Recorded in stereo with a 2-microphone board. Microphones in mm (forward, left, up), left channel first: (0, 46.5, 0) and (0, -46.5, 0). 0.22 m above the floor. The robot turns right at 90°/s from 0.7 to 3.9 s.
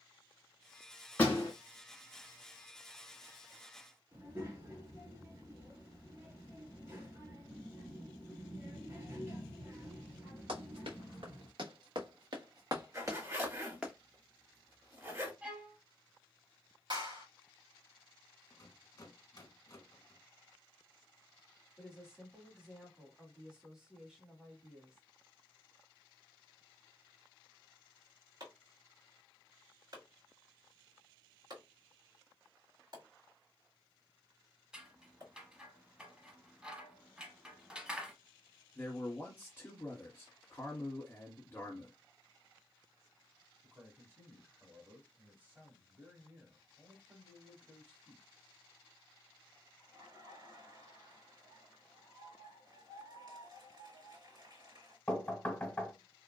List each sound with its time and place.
1.2 s a door slam: 20° left (ahead or behind), 1.5 m; by 1.5 s 45° left (ahead or behind), 1.5 m
4.1 s a child speaking: 40° right (ahead or behind), 1.6 m
10.5 s running footsteps: 75° right (ahead or behind), 1.8 m; by 13.9 s 5° right (ahead or behind), 1.0 m
12.9 s a zipper: 30° right (ahead or behind), 1.2 m
15.4 s a violin: 10° right (ahead or behind), 0.8 m
16.9 s a clap: 55° right (ahead or behind), 1.9 m
18.5 s a rattle: 40° left (ahead or behind), 0.7 m
21.8 s a woman speaking: 5° right (ahead or behind), 1.3 m
28.4 s chopping: 45° right (ahead or behind), 2.5 m
34.7 s scissors: 10° right (ahead or behind), 0.8 m
38.8 s a man speaking: 25° left (ahead or behind), 1.4 m
43.6 s a man speaking: 20° right (ahead or behind), 1.0 m
49.8 s laughter: 50° right (ahead or behind), 2.5 m
55.1 s knocking: 15° left (ahead or behind), 1.0 m